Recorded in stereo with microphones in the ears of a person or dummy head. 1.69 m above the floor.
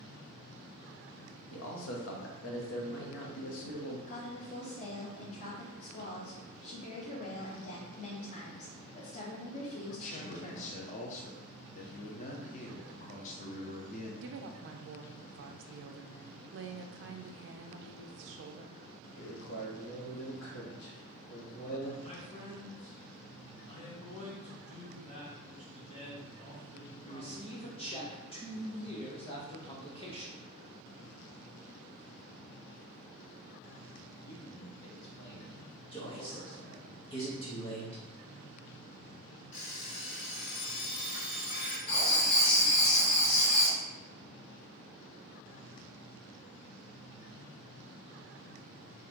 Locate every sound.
1.5 s a man speaking: 75° left (ahead or behind), 1.2 m
4.1 s a woman speaking: 50° left (ahead or behind), 1.2 m
9.9 s a man speaking: 45° left (ahead or behind), 0.9 m
14.2 s a woman speaking: 60° right (ahead or behind), 0.6 m
19.1 s a man speaking: 70° left (ahead or behind), 2 m
22.0 s a man speaking: 40° left (ahead or behind), 1.5 m
27.0 s a man speaking: 30° left (ahead or behind), 1.0 m
34.2 s a man speaking: 80° left, 2 m
35.9 s a man speaking: 30° left (ahead or behind), 1.3 m
39.5 s an alarm clock: 45° left (ahead or behind), 1.7 m
41.9 s writing: 75° left (ahead or behind), 2.5 m